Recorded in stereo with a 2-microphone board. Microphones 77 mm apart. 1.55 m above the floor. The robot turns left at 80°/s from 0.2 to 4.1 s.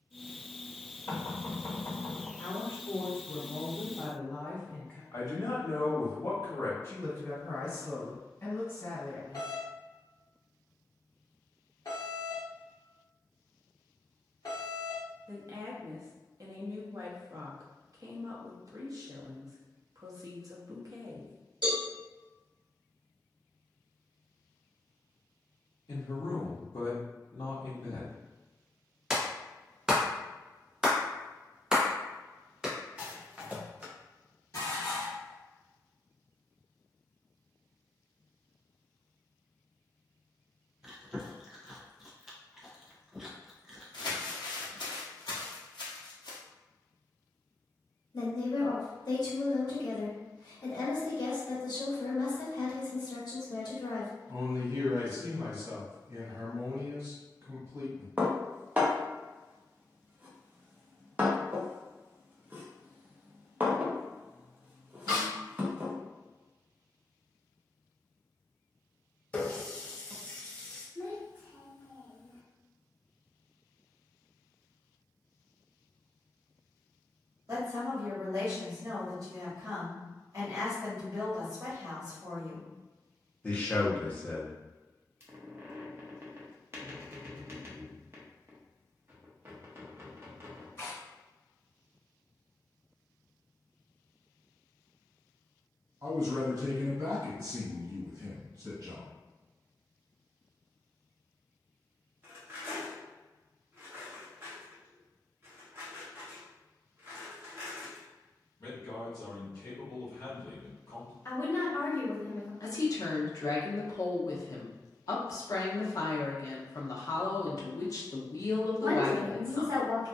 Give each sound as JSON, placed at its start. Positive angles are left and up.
{"t": 1.1, "sound": "knocking", "azimuth_deg": 120, "distance_m": 1.4}
{"t": 2.4, "sound": "a woman speaking", "azimuth_deg": 155, "distance_m": 0.7}
{"t": 5.1, "sound": "a man speaking", "side_deg": 50, "distance_m": 1.1}
{"t": 6.8, "sound": "a man speaking", "side_deg": 30, "distance_m": 1.5}
{"t": 9.3, "sound": "a doorbell", "side_deg": 55, "distance_m": 0.8}
{"t": 15.3, "sound": "a woman speaking", "side_deg": -50, "distance_m": 0.7}
{"t": 21.6, "sound": "a cowbell", "side_deg": -85, "distance_m": 1.1}
{"t": 25.9, "sound": "a man speaking", "side_deg": 65, "distance_m": 0.8}
{"t": 29.1, "sound": "a clap", "side_deg": -10, "distance_m": 0.8}
{"t": 33.0, "sound": "a rattle", "side_deg": -20, "distance_m": 0.6}
{"t": 34.5, "sound": "dishes clattering", "side_deg": 45, "distance_m": 1.1}
{"t": 40.8, "sound": "chewing", "side_deg": -5, "distance_m": 0.6}
{"t": 43.9, "sound": "crumpling", "side_deg": 80, "distance_m": 0.7}
{"t": 48.1, "sound": "a woman speaking", "side_deg": 65, "distance_m": 1.0}
{"t": 54.3, "sound": "a man speaking", "side_deg": -45, "distance_m": 1.3}
{"t": 58.2, "sound": "dishes clattering", "side_deg": -25, "distance_m": 0.6}
{"t": 65.1, "sound": "a snare drum", "side_deg": -55, "distance_m": 1.5}
{"t": 69.3, "sound": "a running tap", "side_deg": 15, "distance_m": 0.6}
{"t": 71.0, "sound": "a child speaking", "side_deg": 20, "distance_m": 1.3}
{"t": 77.5, "sound": "a woman speaking", "side_deg": -50, "distance_m": 1.4}
{"t": 83.4, "sound": "a man speaking", "side_deg": 20, "distance_m": 0.8}
{"t": 85.2, "sound": "a squeak", "side_deg": -35, "distance_m": 0.7}
{"t": 90.8, "sound": "tearing paper", "side_deg": 40, "distance_m": 1.8}
{"t": 96.0, "sound": "a man speaking", "side_deg": -55, "distance_m": 1.5}
{"t": 102.2, "sound": "cutlery clinking", "side_deg": -30, "distance_m": 0.9}
{"t": 108.6, "sound": "a man speaking", "side_deg": 50, "distance_m": 1.0}
{"t": 111.2, "sound": "a woman speaking", "side_deg": 35, "distance_m": 1.1}
{"t": 112.6, "sound": "a woman speaking", "side_deg": 50, "distance_m": 0.7}
{"t": 118.8, "sound": "a woman speaking", "side_deg": -60, "distance_m": 1.4}